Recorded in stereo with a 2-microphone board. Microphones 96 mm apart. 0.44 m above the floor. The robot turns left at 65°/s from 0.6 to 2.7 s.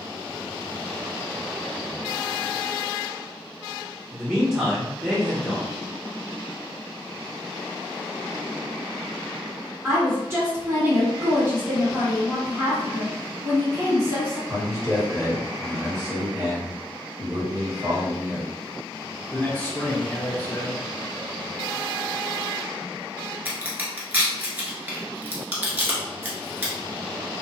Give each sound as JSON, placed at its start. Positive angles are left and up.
{"t": 4.1, "sound": "a man speaking", "side_deg": -5, "distance_m": 0.7}
{"t": 9.8, "sound": "a woman speaking", "side_deg": -30, "distance_m": 1.5}
{"t": 14.5, "sound": "a man speaking", "side_deg": -25, "distance_m": 1.7}
{"t": 19.3, "sound": "a man speaking", "side_deg": 20, "distance_m": 0.8}
{"t": 23.4, "sound": "a crack", "side_deg": -20, "distance_m": 1.0}